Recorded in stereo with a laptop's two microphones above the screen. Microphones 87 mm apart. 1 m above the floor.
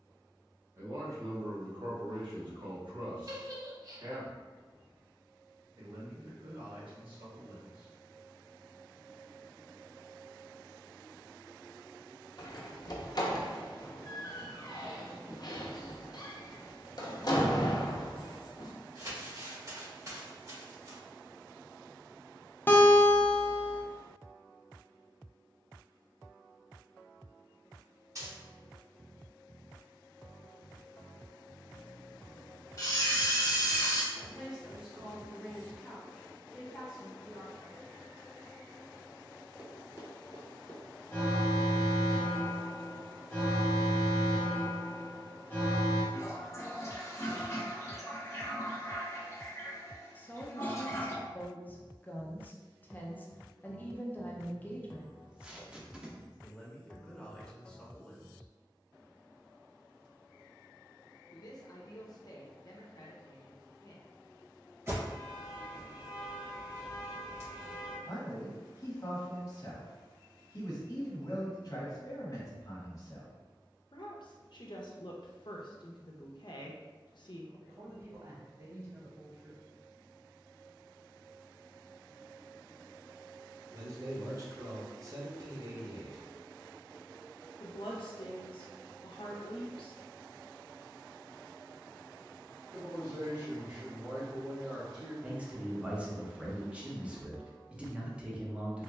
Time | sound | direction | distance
0.8 | a man speaking | 30° right (ahead or behind) | 0.9 m
3.3 | a giggle | 45° right (ahead or behind) | 0.8 m
5.8 | a man speaking | 70° right (ahead or behind) | 1.8 m
12.4 | a door slam | 50° left (ahead or behind) | 0.7 m
18.9 | crumpling | 45° right (ahead or behind) | 1.6 m
22.7 | a guitar | 25° left (ahead or behind) | 0.5 m
28.1 | a dropped coin | 40° right (ahead or behind) | 0.6 m
32.8 | a camera shutter | 40° left (ahead or behind) | 1.5 m
34.1 | a woman speaking | 5° right (ahead or behind) | 1.0 m
39.6 | running footsteps | 15° right (ahead or behind) | 1.0 m
41.1 | an alarm | 20° left (ahead or behind) | 1.1 m
46.1 | a toilet flushing | 30° left (ahead or behind) | 0.7 m
50.1 | a woman speaking | 20° left (ahead or behind) | 0.6 m
55.1 | tape being pulled | 10° right (ahead or behind) | 0.5 m
56.4 | a man speaking | 10° left (ahead or behind) | 1.0 m
61.3 | a man speaking | 50° left (ahead or behind) | 0.7 m
64.9 | an alarm | 35° right (ahead or behind) | 1.9 m
68.1 | a man speaking | 45° left (ahead or behind) | 1.3 m
73.9 | a woman speaking | 60° left (ahead or behind) | 0.7 m
77.7 | a man speaking | 40° right (ahead or behind) | 1.6 m
83.7 | a man speaking | 40° right (ahead or behind) | 0.7 m
87.6 | a woman speaking | 75° left (ahead or behind) | 0.5 m
92.7 | a man speaking | 55° right (ahead or behind) | 1.5 m
95.2 | a man speaking | 15° right (ahead or behind) | 0.9 m